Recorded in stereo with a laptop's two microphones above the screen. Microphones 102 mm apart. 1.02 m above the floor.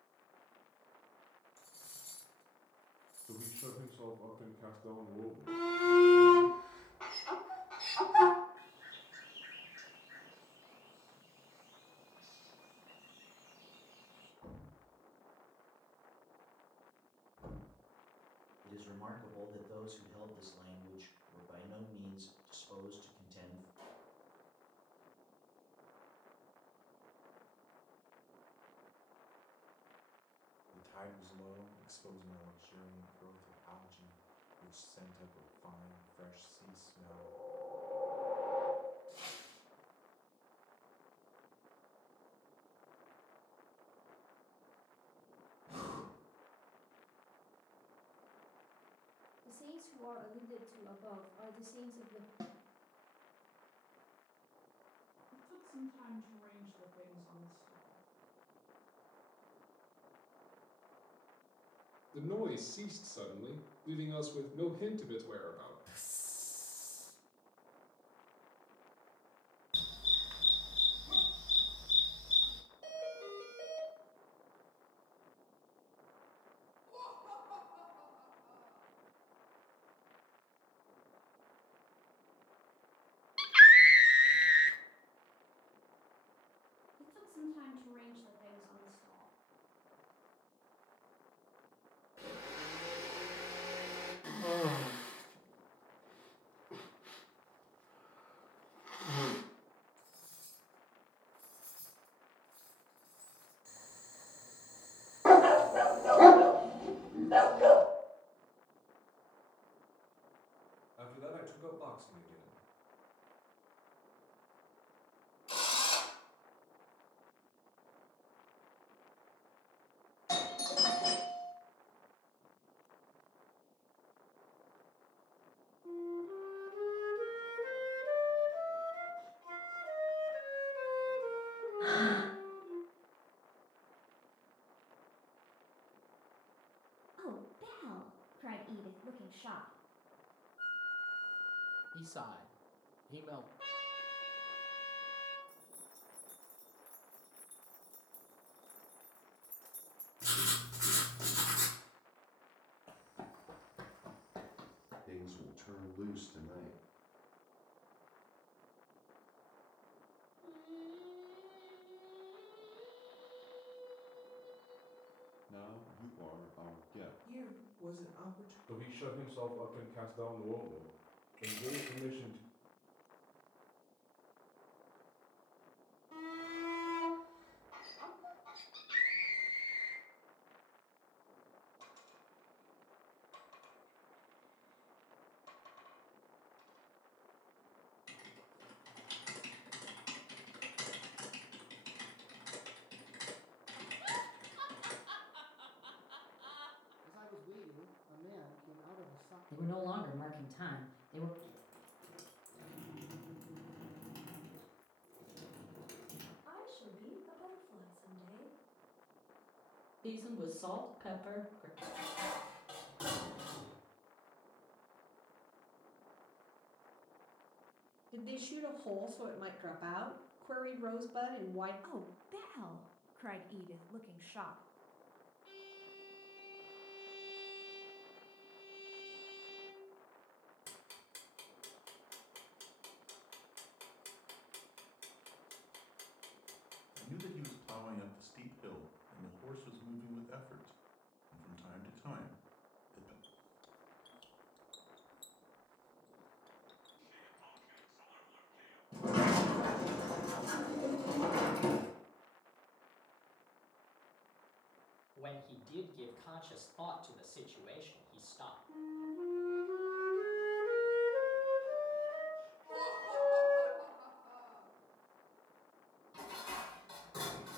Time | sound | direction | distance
1.6 | cutlery clinking | 85° left | 1.0 m
3.3 | a man speaking | 40° right (ahead or behind) | 0.5 m
5.5 | a shout | 10° left (ahead or behind) | 1.0 m
8.6 | a bird | 30° right (ahead or behind) | 0.6 m
14.4 | a thud | 55° right (ahead or behind) | 1.6 m
18.6 | a man speaking | 45° right (ahead or behind) | 1.7 m
23.8 | a pop | 40° right (ahead or behind) | 2.5 m
30.7 | a man speaking | 30° left (ahead or behind) | 1.0 m
37.1 | a whoosh | 10° right (ahead or behind) | 0.9 m
39.1 | a whoosh | 55° right (ahead or behind) | 1.5 m
45.7 | breathing | 70° right (ahead or behind) | 1.2 m
49.5 | a woman speaking | 35° right (ahead or behind) | 1.7 m
52.4 | a snare drum | 40° right (ahead or behind) | 0.6 m
55.3 | a woman speaking | 30° right (ahead or behind) | 1.3 m
62.1 | a man speaking | 40° right (ahead or behind) | 1.7 m
65.9 | a hiss | 25° left (ahead or behind) | 0.9 m
69.7 | a dog barking | 30° right (ahead or behind) | 1.1 m
72.8 | a doorbell | 45° right (ahead or behind) | 1.6 m
76.9 | laughter | 20° right (ahead or behind) | 2.5 m
83.4 | a scream | 10° right (ahead or behind) | 0.5 m
87.0 | a woman speaking | 10° right (ahead or behind) | 1.6 m
92.2 | a blender | 30° right (ahead or behind) | 1.1 m
94.2 | a cough | 15° left (ahead or behind) | 0.8 m
100.0 | cutlery clinking | 60° right (ahead or behind) | 2 m
103.7 | boiling | 20° right (ahead or behind) | 1.9 m
105.2 | a dog barking | 10° right (ahead or behind) | 0.7 m
111.0 | a man speaking | 25° right (ahead or behind) | 2 m
115.5 | a drill | 65° left (ahead or behind) | 1.0 m
120.3 | a doorbell | 30° left (ahead or behind) | 0.8 m
125.8 | a flute | 45° right (ahead or behind) | 0.6 m
131.8 | breathing | 40° left (ahead or behind) | 0.9 m
137.2 | a woman speaking | 60° right (ahead or behind) | 0.6 m
140.6 | a flute | 65° left (ahead or behind) | 0.7 m
141.9 | a man speaking | 40° right (ahead or behind) | 0.7 m
143.6 | a trumpet | 70° right (ahead or behind) | 0.7 m
145.5 | keys jangling | 20° right (ahead or behind) | 1.7 m
150.2 | writing | 35° right (ahead or behind) | 1.5 m
152.9 | running footsteps | 20° right (ahead or behind) | 1.1 m
155.1 | a man speaking | 20° right (ahead or behind) | 3 m
160.4 | singing | 55° right (ahead or behind) | 0.8 m
165.5 | a man speaking | 55° left (ahead or behind) | 0.5 m
167.2 | a woman speaking | 55° right (ahead or behind) | 2.5 m
168.7 | a man speaking | 50° right (ahead or behind) | 2 m
171.4 | crushing | 10° right (ahead or behind) | 1.1 m
176.1 | a shout | 60° right (ahead or behind) | 1.6 m
178.7 | a scream | 40° left (ahead or behind) | 0.9 m
181.8 | a dropped coin | 40° right (ahead or behind) | 2 m
188.1 | writing | 40° right (ahead or behind) | 2.5 m
194.0 | a giggle | 60° right (ahead or behind) | 0.7 m
197.0 | a man speaking | 65° right (ahead or behind) | 0.7 m
199.5 | a man speaking | 40° left (ahead or behind) | 0.7 m
201.4 | dripping | 40° right (ahead or behind) | 1.6 m
206.4 | a woman speaking | 45° right (ahead or behind) | 2.5 m
210.0 | a woman speaking | 15° right (ahead or behind) | 1.2 m
211.8 | dishes clattering | 15° right (ahead or behind) | 0.8 m
218.1 | a woman speaking | 55° right (ahead or behind) | 0.7 m
221.8 | a woman speaking | 20° right (ahead or behind) | 0.7 m
225.4 | a violin | 65° left (ahead or behind) | 0.9 m
230.7 | ticking | 20° right (ahead or behind) | 1.6 m
236.9 | a man speaking | 20° right (ahead or behind) | 0.8 m
243.2 | a squeak | 55° left (ahead or behind) | 0.5 m
247.0 | whispering | 35° right (ahead or behind) | 2.5 m
248.9 | a sliding door | 55° right (ahead or behind) | 1.8 m
255.2 | a man speaking | 10° left (ahead or behind) | 1.1 m
258.7 | a flute | 55° right (ahead or behind) | 2.5 m
262.7 | laughter | 55° right (ahead or behind) | 1.3 m
266.1 | dishes clattering | 40° right (ahead or behind) | 2.5 m